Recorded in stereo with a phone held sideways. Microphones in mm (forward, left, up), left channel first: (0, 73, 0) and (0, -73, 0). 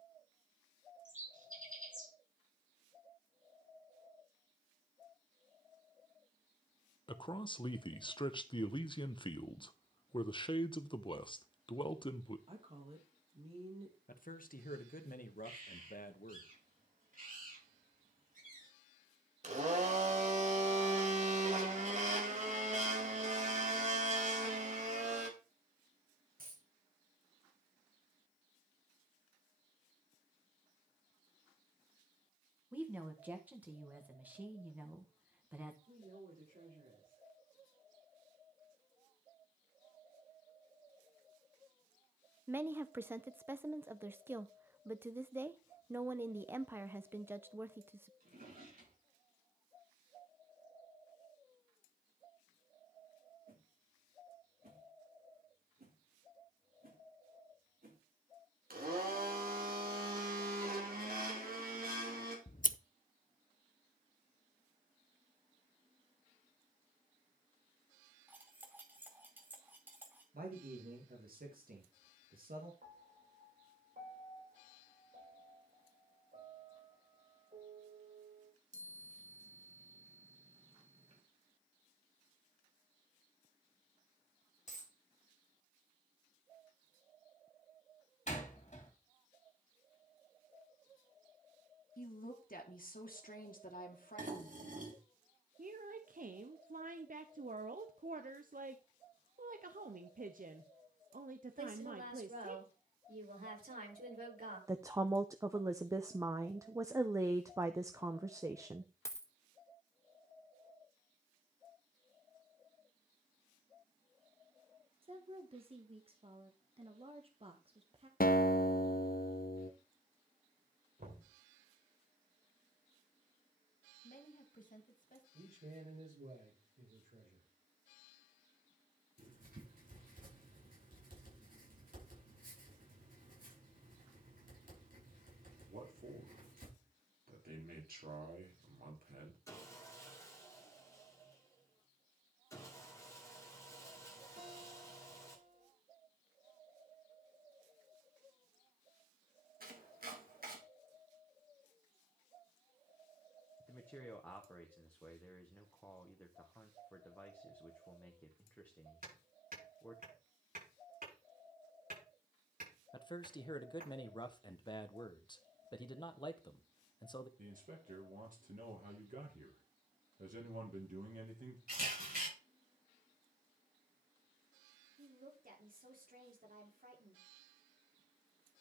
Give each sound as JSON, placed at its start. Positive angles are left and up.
{"t": 1.1, "sound": "a bird", "side_deg": -60, "distance_m": 2.5}
{"t": 7.1, "sound": "a man speaking", "side_deg": 35, "distance_m": 0.8}
{"t": 12.5, "sound": "a woman speaking", "side_deg": -40, "distance_m": 2.5}
{"t": 14.1, "sound": "a man speaking", "side_deg": 70, "distance_m": 1.1}
{"t": 15.4, "sound": "a bird", "side_deg": -70, "distance_m": 5.5}
{"t": 19.4, "sound": "a blender", "side_deg": -55, "distance_m": 2.0}
{"t": 26.4, "sound": "a dropped coin", "side_deg": -75, "distance_m": 4.5}
{"t": 32.7, "sound": "a woman speaking", "side_deg": -10, "distance_m": 1.6}
{"t": 35.9, "sound": "a woman speaking", "side_deg": -90, "distance_m": 4.5}
{"t": 42.5, "sound": "a woman speaking", "side_deg": -15, "distance_m": 0.6}
{"t": 48.2, "sound": "a drawer", "side_deg": -80, "distance_m": 5.5}
{"t": 53.5, "sound": "a whoosh", "side_deg": -85, "distance_m": 3.5}
{"t": 58.7, "sound": "a blender", "side_deg": -85, "distance_m": 2.5}
{"t": 62.5, "sound": "scissors", "side_deg": 65, "distance_m": 0.5}
{"t": 68.3, "sound": "cutlery clinking", "side_deg": -15, "distance_m": 2.5}
{"t": 70.3, "sound": "a man speaking", "side_deg": -85, "distance_m": 1.7}
{"t": 72.8, "sound": "a piano", "side_deg": -65, "distance_m": 2.0}
{"t": 78.7, "sound": "a chime", "side_deg": -55, "distance_m": 2.5}
{"t": 84.7, "sound": "a dropped coin", "side_deg": 55, "distance_m": 1.7}
{"t": 88.3, "sound": "a door slam", "side_deg": 55, "distance_m": 2.5}
{"t": 92.0, "sound": "a woman speaking", "side_deg": 70, "distance_m": 1.8}
{"t": 94.2, "sound": "dishes clattering", "side_deg": -60, "distance_m": 2.0}
{"t": 95.6, "sound": "a woman speaking", "side_deg": -70, "distance_m": 0.7}
{"t": 101.6, "sound": "a woman speaking", "side_deg": -85, "distance_m": 6.0}
{"t": 104.7, "sound": "a woman speaking", "side_deg": -20, "distance_m": 0.5}
{"t": 109.0, "sound": "a dropped coin", "side_deg": 20, "distance_m": 0.9}
{"t": 115.0, "sound": "a woman speaking", "side_deg": -40, "distance_m": 1.3}
{"t": 118.2, "sound": "a guitar", "side_deg": 80, "distance_m": 0.6}
{"t": 121.0, "sound": "knocking", "side_deg": -80, "distance_m": 3.5}
{"t": 124.0, "sound": "a woman speaking", "side_deg": 65, "distance_m": 2.5}
{"t": 125.3, "sound": "a man speaking", "side_deg": -90, "distance_m": 5.0}
{"t": 129.2, "sound": "writing", "side_deg": -75, "distance_m": 5.0}
{"t": 135.7, "sound": "a man speaking", "side_deg": -90, "distance_m": 4.0}
{"t": 139.5, "sound": "sawing", "side_deg": 20, "distance_m": 2.0}
{"t": 144.4, "sound": "a guitar", "side_deg": -70, "distance_m": 6.5}
{"t": 149.6, "sound": "chopping", "side_deg": -85, "distance_m": 2.5}
{"t": 153.6, "sound": "a man speaking", "side_deg": 15, "distance_m": 1.3}
{"t": 159.0, "sound": "hammering", "side_deg": -80, "distance_m": 8.0}
{"t": 162.9, "sound": "a man speaking", "side_deg": 30, "distance_m": 0.9}
{"t": 167.4, "sound": "a man speaking", "side_deg": -65, "distance_m": 2.0}
{"t": 171.7, "sound": "a camera shutter", "side_deg": -85, "distance_m": 6.0}
{"t": 175.0, "sound": "a woman speaking", "side_deg": -75, "distance_m": 3.0}